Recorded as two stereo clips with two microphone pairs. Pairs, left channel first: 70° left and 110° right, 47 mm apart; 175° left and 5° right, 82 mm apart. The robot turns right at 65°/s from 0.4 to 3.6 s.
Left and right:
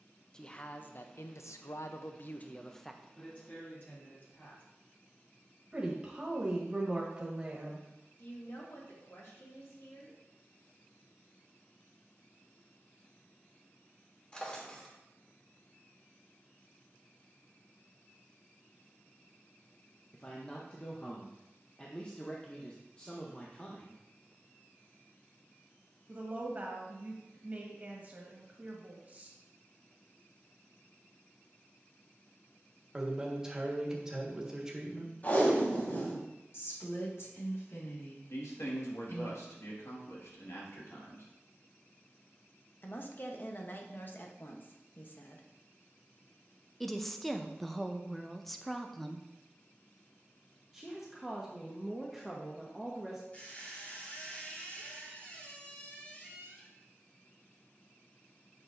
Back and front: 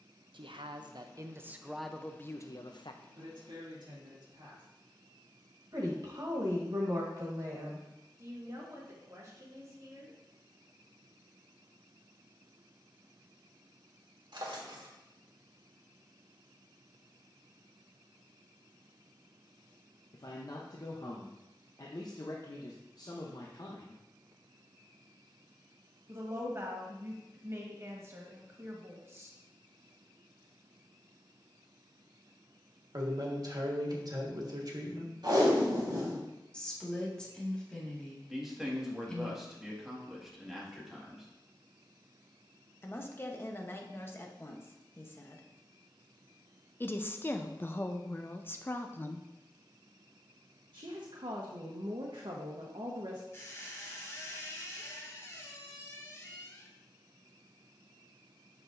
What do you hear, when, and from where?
0.3 s a man speaking: 10° right, 0.7 m; by 3.0 s 165° left, 0.7 m
3.1 s a man speaking: 5° right, 2.5 m; by 4.6 s 25° left, 2.5 m
5.7 s a woman speaking: 40° right, 1.4 m
8.2 s a woman speaking: 45° left, 2 m
14.3 s a drawer: straight ahead, 1.5 m
20.1 s a man speaking: 135° left, 0.7 m
26.1 s a woman speaking: 60° right, 1.4 m
32.9 s a man speaking: 40° right, 1.4 m
35.2 s tape being pulled: 15° left, 4 m
36.5 s a woman speaking: 95° left, 2.0 m
38.3 s a man speaking: 80° left, 1.8 m
42.8 s a woman speaking: 115° left, 0.9 m
46.8 s a woman speaking: 150° left, 0.6 m
50.7 s a woman speaking: 20° right, 1.0 m
53.3 s a squeak: 120° left, 1.9 m